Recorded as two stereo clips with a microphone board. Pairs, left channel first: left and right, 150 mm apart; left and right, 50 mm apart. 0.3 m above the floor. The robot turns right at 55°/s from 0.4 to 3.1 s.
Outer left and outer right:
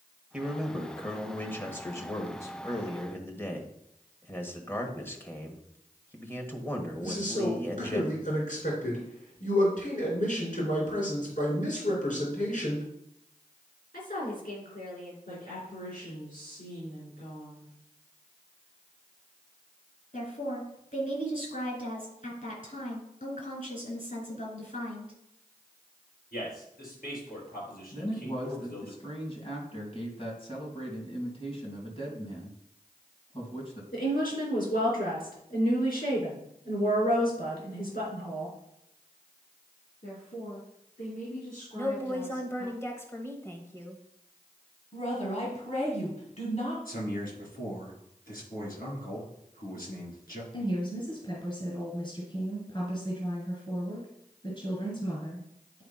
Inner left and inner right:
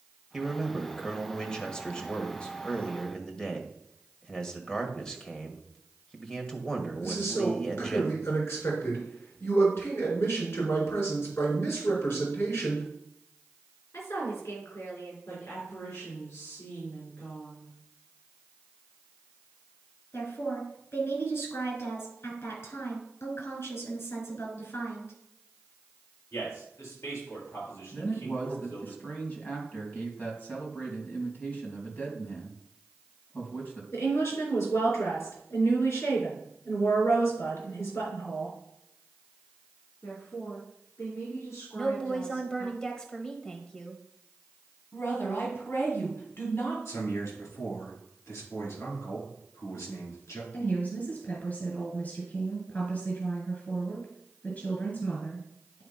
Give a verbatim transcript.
He remembered Colonel Winchester's words earlier in the day, and as the darkness came, he began to wonder This what is Lee so and Jim. utterly unexpected. You obtain admission to my presence by misrepresentation. I saw his skin clearly and Like apparitions seen and gone. therefore they may be described as, at that time, unconscious in the sense above defined. Yes, the spaceport proposition Then of it King was that the Orville. strange actor gave that celebrated imitation of a dead man, of which the The Englishman was well dressed and newly shaven, and wore a rosebud in his buttonhole. Therefore, they may be No described boys as on burning decks for me, thank you. Brother, I pray you, do not. Some years before, this boy's uncle, who was named Joe. And here's Missus Pepper, said old Mister King, pompously drawing her forward, the children's mother.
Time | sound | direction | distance
0.3 | a man speaking | 5° right (ahead or behind) | 1.2 m
7.0 | a man speaking | 60° left (ahead or behind) | 3.5 m
13.9 | a woman speaking | 70° left (ahead or behind) | 4 m
15.3 | a woman speaking | 70° left (ahead or behind) | 4.5 m
20.1 | a woman speaking | 65° left (ahead or behind) | 3.5 m
26.3 | a man speaking | 75° left (ahead or behind) | 4.5 m
27.9 | a man speaking | 40° left (ahead or behind) | 2.5 m
33.9 | a woman speaking | 70° left (ahead or behind) | 3.5 m
40.0 | a woman speaking | 70° left (ahead or behind) | 4 m
41.8 | a woman speaking | 15° left (ahead or behind) | 1.2 m
44.9 | a woman speaking | 50° left (ahead or behind) | 2.5 m
46.9 | a man speaking | 75° left (ahead or behind) | 4 m
50.5 | a woman speaking | 35° left (ahead or behind) | 2 m